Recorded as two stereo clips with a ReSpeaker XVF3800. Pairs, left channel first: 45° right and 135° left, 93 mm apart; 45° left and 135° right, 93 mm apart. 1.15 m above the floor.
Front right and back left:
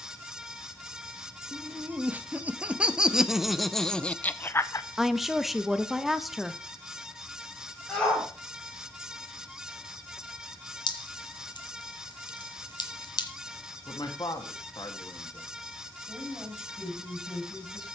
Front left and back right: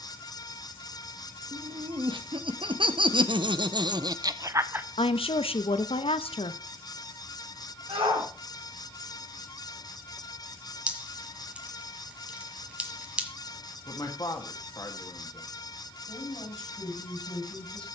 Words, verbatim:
I am sure she would if I asked her. But my father tried to learn.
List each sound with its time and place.
1.5 s laughter: 155° right, 2.0 m; by 4.9 s 75° right, 0.7 m
5.0 s a woman speaking: 45° left, 1.0 m
7.9 s a shout: 125° right, 5 m
10.9 s dripping: 60° right, 1.6 m
13.9 s a man speaking: straight ahead, 2 m
16.1 s a woman speaking: 50° left, 8 m